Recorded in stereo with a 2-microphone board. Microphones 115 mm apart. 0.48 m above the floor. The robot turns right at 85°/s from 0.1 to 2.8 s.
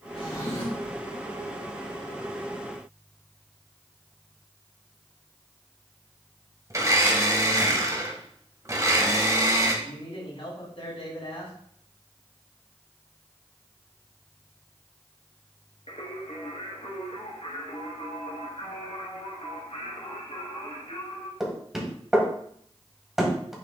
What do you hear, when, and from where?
0.1 s a drawer: 120° left, 3.5 m; by 1.0 s 170° right, 3.5 m
6.7 s a blender: 30° right (ahead or behind), 1.4 m
9.8 s a man speaking: 55° left (ahead or behind), 3.5 m
15.9 s singing: 60° left (ahead or behind), 1.7 m
21.4 s knocking: 5° right (ahead or behind), 1.5 m